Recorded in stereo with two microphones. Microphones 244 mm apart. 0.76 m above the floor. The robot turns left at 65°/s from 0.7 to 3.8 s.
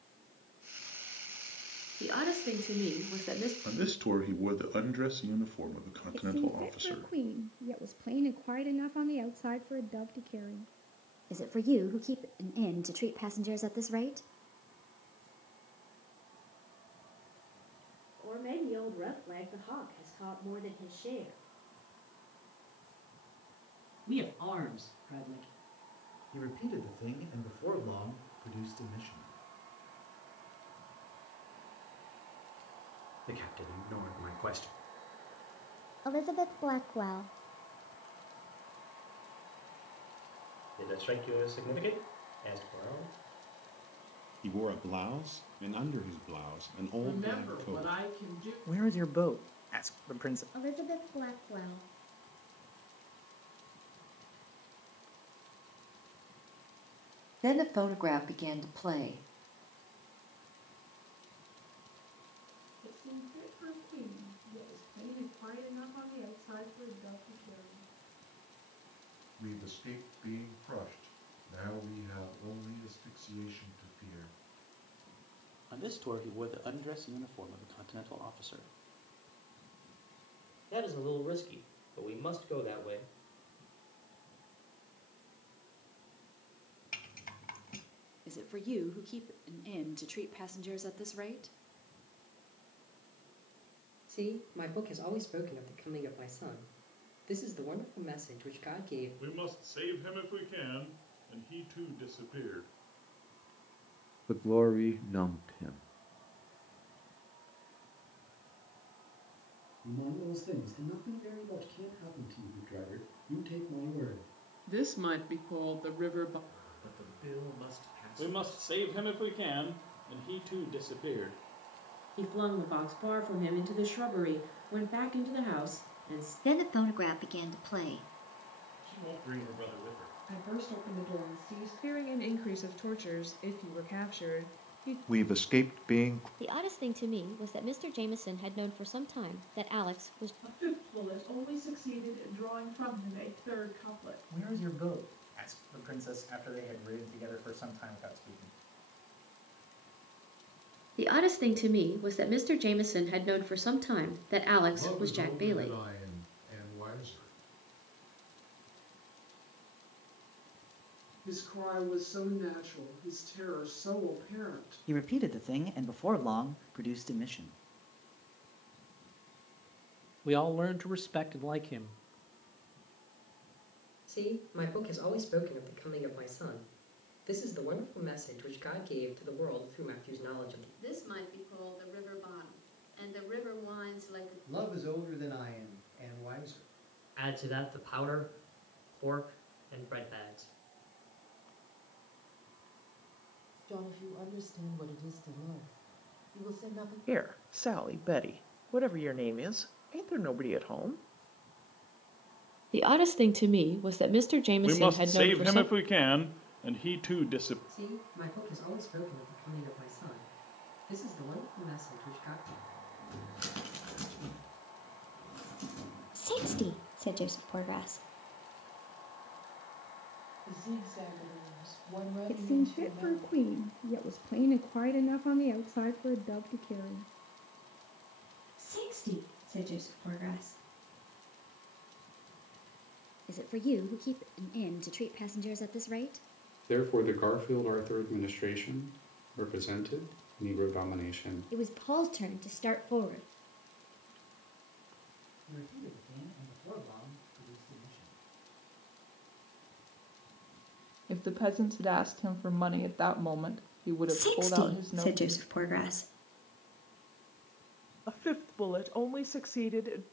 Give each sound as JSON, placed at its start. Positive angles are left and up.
{"t": 2.0, "sound": "a woman speaking", "azimuth_deg": -100, "distance_m": 2.0}
{"t": 3.6, "sound": "a man speaking", "side_deg": -50, "distance_m": 1.3}
{"t": 6.1, "sound": "a woman speaking", "side_deg": -35, "distance_m": 0.6}
{"t": 11.3, "sound": "a woman speaking", "side_deg": -10, "distance_m": 0.8}
{"t": 18.2, "sound": "a woman speaking", "side_deg": -35, "distance_m": 1.9}
{"t": 24.1, "sound": "a man speaking", "side_deg": -85, "distance_m": 6.5}
{"t": 26.3, "sound": "a man speaking", "side_deg": 70, "distance_m": 2.5}
{"t": 33.3, "sound": "a man speaking", "side_deg": -70, "distance_m": 2.5}
{"t": 36.0, "sound": "a woman speaking", "side_deg": 15, "distance_m": 0.7}
{"t": 40.8, "sound": "a man speaking", "side_deg": 70, "distance_m": 3.0}
{"t": 44.4, "sound": "a man speaking", "side_deg": -30, "distance_m": 1.3}
{"t": 47.0, "sound": "a woman speaking", "side_deg": -75, "distance_m": 6.0}
{"t": 48.7, "sound": "a man speaking", "side_deg": 10, "distance_m": 0.6}
{"t": 50.5, "sound": "a woman speaking", "side_deg": 45, "distance_m": 1.4}
{"t": 57.4, "sound": "a woman speaking", "side_deg": -15, "distance_m": 1.7}
{"t": 62.8, "sound": "a woman speaking", "side_deg": -70, "distance_m": 6.0}
{"t": 69.4, "sound": "a man speaking", "side_deg": -80, "distance_m": 5.5}
{"t": 75.7, "sound": "a man speaking", "side_deg": -20, "distance_m": 1.5}
{"t": 80.7, "sound": "a man speaking", "side_deg": 30, "distance_m": 2.5}
{"t": 86.9, "sound": "a rattle", "side_deg": 35, "distance_m": 1.2}
{"t": 88.3, "sound": "a woman speaking", "side_deg": 0, "distance_m": 1.5}
{"t": 94.1, "sound": "a man speaking", "side_deg": -35, "distance_m": 2.5}
{"t": 99.2, "sound": "a man speaking", "side_deg": -80, "distance_m": 2.5}
{"t": 104.3, "sound": "a man speaking", "side_deg": 5, "distance_m": 0.5}
{"t": 109.8, "sound": "a man speaking", "side_deg": -35, "distance_m": 6.5}
{"t": 114.7, "sound": "a woman speaking", "side_deg": -50, "distance_m": 1.3}
{"t": 116.5, "sound": "a man speaking", "side_deg": -75, "distance_m": 3.5}
{"t": 118.2, "sound": "a man speaking", "side_deg": -20, "distance_m": 2.0}
{"t": 122.2, "sound": "a woman speaking", "side_deg": -55, "distance_m": 1.9}
{"t": 126.5, "sound": "a woman speaking", "side_deg": 65, "distance_m": 1.2}
{"t": 128.8, "sound": "a man speaking", "side_deg": -70, "distance_m": 5.5}
{"t": 130.3, "sound": "a woman speaking", "side_deg": -40, "distance_m": 4.0}
{"t": 131.8, "sound": "a woman speaking", "side_deg": 45, "distance_m": 1.3}
{"t": 135.1, "sound": "a man speaking", "side_deg": 5, "distance_m": 0.7}
{"t": 136.4, "sound": "a woman speaking", "side_deg": -25, "distance_m": 0.7}
{"t": 140.4, "sound": "a woman speaking", "side_deg": -65, "distance_m": 6.0}
{"t": 144.3, "sound": "a man speaking", "side_deg": -10, "distance_m": 3.5}
{"t": 151.0, "sound": "a woman speaking", "side_deg": -45, "distance_m": 1.3}
{"t": 154.7, "sound": "a man speaking", "side_deg": -80, "distance_m": 6.5}
{"t": 161.2, "sound": "a woman speaking", "side_deg": -70, "distance_m": 6.0}
{"t": 164.9, "sound": "a man speaking", "side_deg": 0, "distance_m": 1.1}
{"t": 170.2, "sound": "a man speaking", "side_deg": 0, "distance_m": 0.9}
{"t": 174.1, "sound": "a man speaking", "side_deg": 65, "distance_m": 3.0}
{"t": 180.8, "sound": "a woman speaking", "side_deg": 65, "distance_m": 3.0}
{"t": 184.5, "sound": "a man speaking", "side_deg": -45, "distance_m": 4.0}
{"t": 187.2, "sound": "a man speaking", "side_deg": -80, "distance_m": 3.0}
{"t": 193.7, "sound": "a woman speaking", "side_deg": -15, "distance_m": 3.0}
{"t": 197.1, "sound": "a woman speaking", "side_deg": -5, "distance_m": 0.7}
{"t": 202.7, "sound": "a woman speaking", "side_deg": -25, "distance_m": 0.7}
{"t": 204.6, "sound": "a man speaking", "side_deg": 5, "distance_m": 0.8}
{"t": 207.7, "sound": "a man speaking", "side_deg": -70, "distance_m": 5.5}
{"t": 212.5, "sound": "a cupboard door", "side_deg": -70, "distance_m": 3.5}
{"t": 216.2, "sound": "a woman speaking", "side_deg": 20, "distance_m": 1.2}
{"t": 220.5, "sound": "a woman speaking", "side_deg": -20, "distance_m": 3.5}
{"t": 222.3, "sound": "a woman speaking", "side_deg": 40, "distance_m": 0.7}
{"t": 228.6, "sound": "a woman speaking", "side_deg": -50, "distance_m": 5.0}
{"t": 233.3, "sound": "a woman speaking", "side_deg": 35, "distance_m": 0.8}
{"t": 236.7, "sound": "a man speaking", "side_deg": 35, "distance_m": 2.5}
{"t": 241.5, "sound": "a woman speaking", "side_deg": 30, "distance_m": 1.3}
{"t": 245.5, "sound": "a man speaking", "side_deg": -75, "distance_m": 4.5}
{"t": 251.1, "sound": "a woman speaking", "side_deg": -20, "distance_m": 1.0}
{"t": 254.1, "sound": "a woman speaking", "side_deg": 60, "distance_m": 1.2}
{"t": 258.1, "sound": "a woman speaking", "side_deg": 10, "distance_m": 0.7}